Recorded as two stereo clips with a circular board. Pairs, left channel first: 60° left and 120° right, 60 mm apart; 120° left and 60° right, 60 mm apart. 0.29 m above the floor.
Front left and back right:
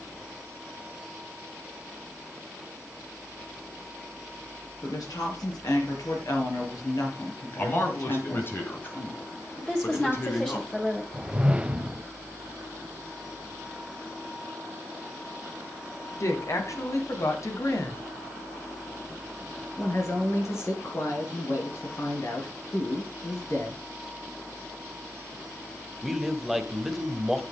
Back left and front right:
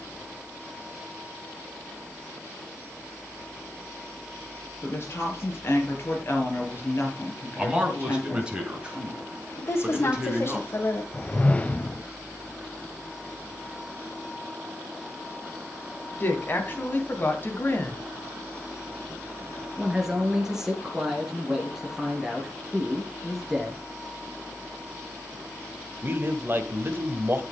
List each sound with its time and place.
4.8 s a woman speaking: 70° left, 5 m
7.6 s a man speaking: 10° left, 3.5 m
9.6 s a woman speaking: 140° left, 1.4 m
11.1 s a whoosh: 175° left, 0.6 m
16.2 s a woman speaking: 70° left, 2.5 m
19.8 s a man speaking: 20° left, 4 m
26.0 s a man speaking: 35° right, 1.7 m